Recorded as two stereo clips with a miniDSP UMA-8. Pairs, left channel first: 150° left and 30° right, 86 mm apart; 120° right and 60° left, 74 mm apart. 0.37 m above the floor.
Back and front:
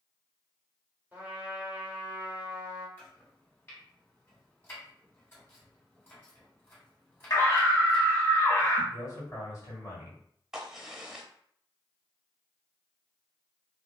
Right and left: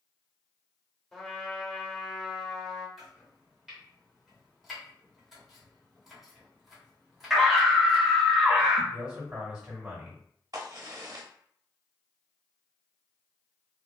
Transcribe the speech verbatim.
He also promised him money.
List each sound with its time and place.
1.1 s a trumpet: 45° right, 0.8 m
3.0 s chopping: 145° left, 1.4 m
7.3 s a scream: 145° left, 1.0 m
8.9 s a man speaking: 125° left, 1.6 m
10.5 s a crack: 50° left, 0.7 m